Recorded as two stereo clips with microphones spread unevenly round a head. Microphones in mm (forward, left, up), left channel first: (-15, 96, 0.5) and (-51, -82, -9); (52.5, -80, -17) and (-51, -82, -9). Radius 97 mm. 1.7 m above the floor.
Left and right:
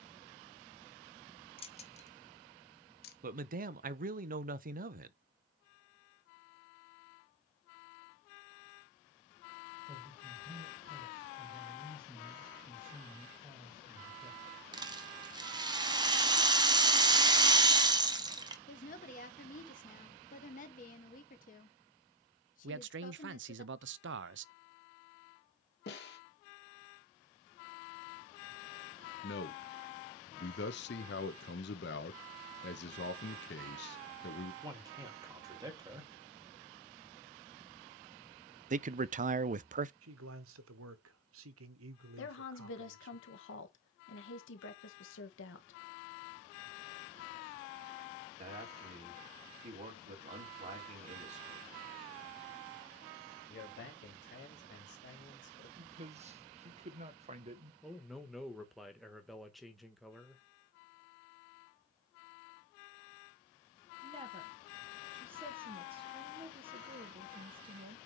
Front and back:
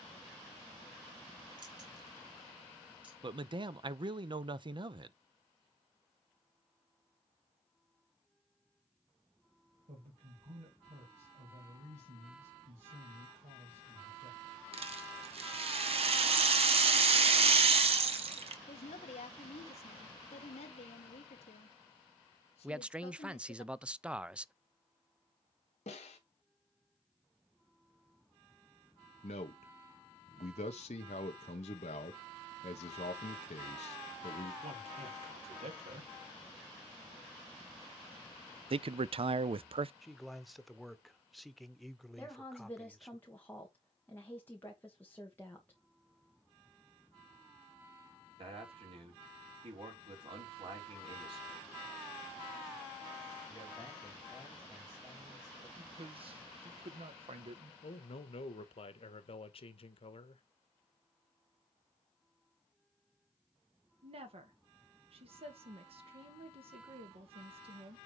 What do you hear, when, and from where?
1.6 s keys jangling: 135° left, 1.3 m; by 3.1 s 100° left, 1.6 m
3.2 s a man speaking: 140° right, 0.8 m
9.9 s a man speaking: straight behind, 3 m
14.7 s a rattle: 170° right, 1.4 m
18.7 s a woman speaking: 30° left, 1.2 m
22.6 s a man speaking: 100° right, 0.6 m
25.9 s a snare drum: 40° left, 3 m
29.2 s a man speaking: 40° left, 1.1 m
34.6 s a man speaking: 170° right, 2.5 m
38.7 s a man speaking: 150° right, 0.5 m
40.0 s a man speaking: 90° right, 1.2 m
42.2 s a woman speaking: 80° left, 1.9 m
48.4 s a man speaking: 150° right, 4 m
53.5 s a man speaking: 85° left, 3 m
55.8 s a man speaking: 155° right, 1.4 m
57.8 s a man speaking: 10° right, 1.3 m
64.0 s a woman speaking: 160° right, 2 m